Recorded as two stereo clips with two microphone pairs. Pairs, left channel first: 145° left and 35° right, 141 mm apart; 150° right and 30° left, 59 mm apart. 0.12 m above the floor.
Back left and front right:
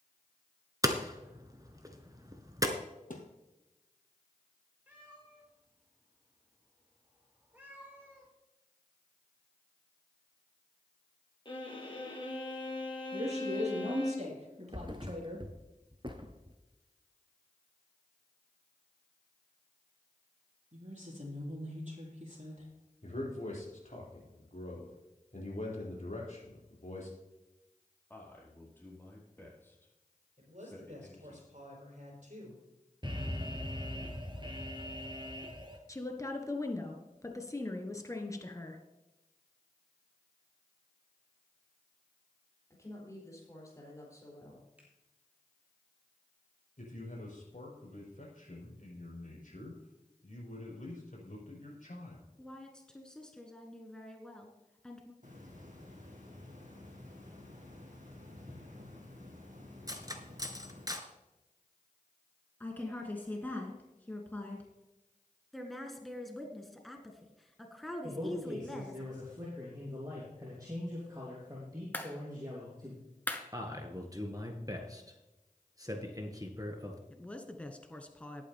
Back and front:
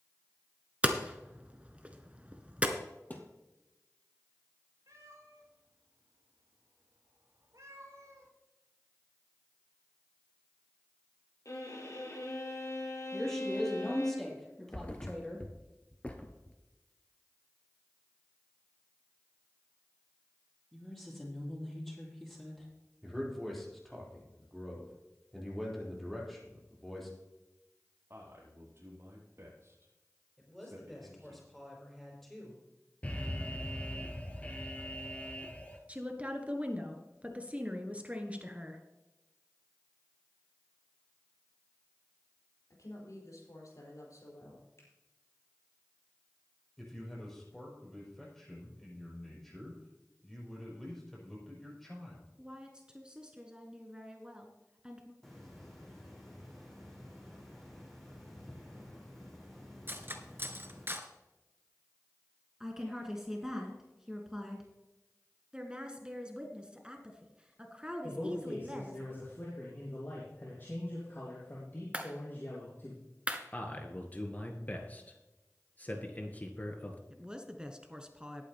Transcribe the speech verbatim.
Here she is, and no mistake, replied the trader. Yours is a noble nature, he said. He heard voices talking in the grove, and he went in the direction of the voices. I will do my best. It was the best horse Paul ever had, too. She looked out of the window, but the scenery was strange to her. I cannot leave this forest that I love so well. If you had a spark of affection in your nature, you would at least have looked at your child. Wyatt's two sisters I knew very well, and... I can hardly say that, he replied. Their mass bears witness to apathy. A crowd is easily led. There was a flickering in the light and a change of color from deep orange yellow to... I will do my best, said the innkeeper of... It was the best horse paw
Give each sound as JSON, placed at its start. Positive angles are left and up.
{"t": 0.8, "sound": "hammering", "azimuth_deg": -5, "distance_m": 1.1}
{"t": 3.1, "sound": "a thud", "azimuth_deg": 150, "distance_m": 1.6}
{"t": 4.9, "sound": "a cat meowing", "azimuth_deg": 45, "distance_m": 5.0}
{"t": 11.4, "sound": "a violin", "azimuth_deg": -170, "distance_m": 2.0}
{"t": 13.1, "sound": "a woman speaking", "azimuth_deg": -65, "distance_m": 3.0}
{"t": 14.7, "sound": "a thud", "azimuth_deg": -85, "distance_m": 1.2}
{"t": 20.7, "sound": "a woman speaking", "azimuth_deg": -65, "distance_m": 3.5}
{"t": 23.0, "sound": "a man speaking", "azimuth_deg": 120, "distance_m": 4.0}
{"t": 28.1, "sound": "a man speaking", "azimuth_deg": 70, "distance_m": 4.0}
{"t": 30.4, "sound": "a man speaking", "azimuth_deg": -60, "distance_m": 5.0}
{"t": 33.0, "sound": "an alarm", "azimuth_deg": -85, "distance_m": 1.4}
{"t": 35.9, "sound": "a woman speaking", "azimuth_deg": 85, "distance_m": 1.5}
{"t": 42.7, "sound": "a woman speaking", "azimuth_deg": -150, "distance_m": 4.0}
{"t": 44.8, "sound": "a finger snap", "azimuth_deg": -115, "distance_m": 4.0}
{"t": 46.8, "sound": "a man speaking", "azimuth_deg": 125, "distance_m": 6.0}
{"t": 52.4, "sound": "a woman speaking", "azimuth_deg": 70, "distance_m": 1.2}
{"t": 55.2, "sound": "a hiss", "azimuth_deg": -65, "distance_m": 3.0}
{"t": 59.9, "sound": "cutlery clinking", "azimuth_deg": 15, "distance_m": 1.1}
{"t": 62.6, "sound": "a woman speaking", "azimuth_deg": 95, "distance_m": 1.6}
{"t": 65.5, "sound": "a woman speaking", "azimuth_deg": 55, "distance_m": 1.4}
{"t": 68.0, "sound": "a man speaking", "azimuth_deg": -100, "distance_m": 3.5}
{"t": 71.9, "sound": "a clap", "azimuth_deg": 80, "distance_m": 1.1}
{"t": 73.5, "sound": "a man speaking", "azimuth_deg": -95, "distance_m": 1.7}
{"t": 77.1, "sound": "a man speaking", "azimuth_deg": 80, "distance_m": 1.2}